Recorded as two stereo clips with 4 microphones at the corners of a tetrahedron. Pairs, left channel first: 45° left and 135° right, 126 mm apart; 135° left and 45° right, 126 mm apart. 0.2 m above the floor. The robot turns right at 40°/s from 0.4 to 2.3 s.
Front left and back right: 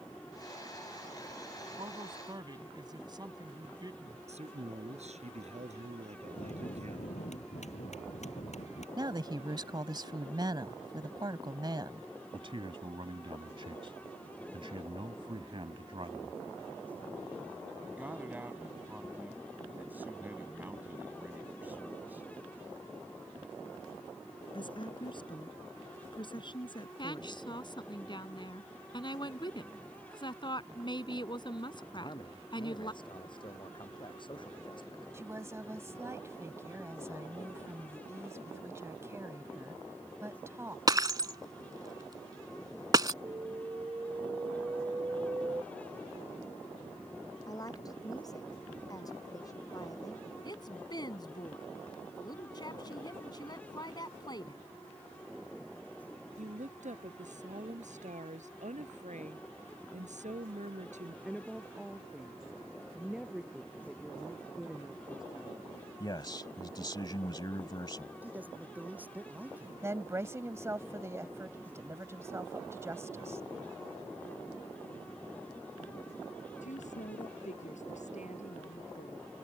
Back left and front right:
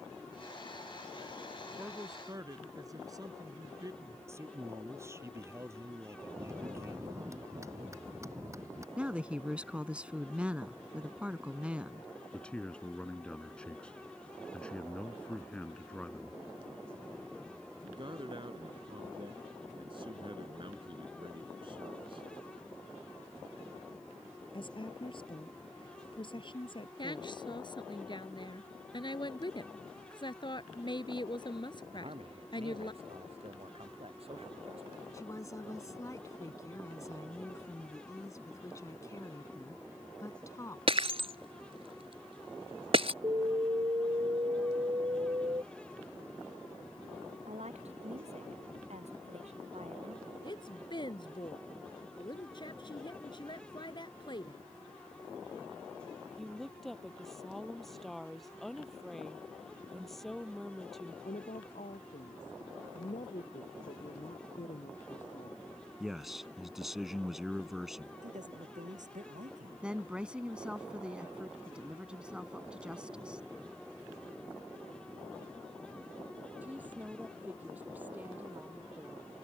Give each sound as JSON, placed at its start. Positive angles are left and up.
{"t": 1.8, "sound": "a man speaking", "azimuth_deg": -115}
{"t": 4.3, "sound": "a man speaking", "azimuth_deg": -110}
{"t": 6.4, "sound": "a bell", "azimuth_deg": 20}
{"t": 9.0, "sound": "a woman speaking", "azimuth_deg": -120}
{"t": 12.3, "sound": "a man speaking", "azimuth_deg": -145}
{"t": 17.8, "sound": "a man speaking", "azimuth_deg": -65}
{"t": 24.5, "sound": "a woman speaking", "azimuth_deg": 90}
{"t": 27.0, "sound": "a woman speaking", "azimuth_deg": 90}
{"t": 31.9, "sound": "a man speaking", "azimuth_deg": -5}
{"t": 35.1, "sound": "a woman speaking", "azimuth_deg": 175}
{"t": 40.9, "sound": "breaking glass", "azimuth_deg": -80}
{"t": 43.2, "sound": "an alarm", "azimuth_deg": -75}
{"t": 47.5, "sound": "a woman speaking", "azimuth_deg": -15}
{"t": 50.4, "sound": "a woman speaking", "azimuth_deg": 95}
{"t": 56.4, "sound": "a woman speaking", "azimuth_deg": -135}
{"t": 61.2, "sound": "a woman speaking", "azimuth_deg": 140}
{"t": 66.0, "sound": "a man speaking", "azimuth_deg": 40}
{"t": 68.2, "sound": "a man speaking", "azimuth_deg": -60}
{"t": 69.8, "sound": "a woman speaking", "azimuth_deg": -115}
{"t": 76.6, "sound": "a woman speaking", "azimuth_deg": 30}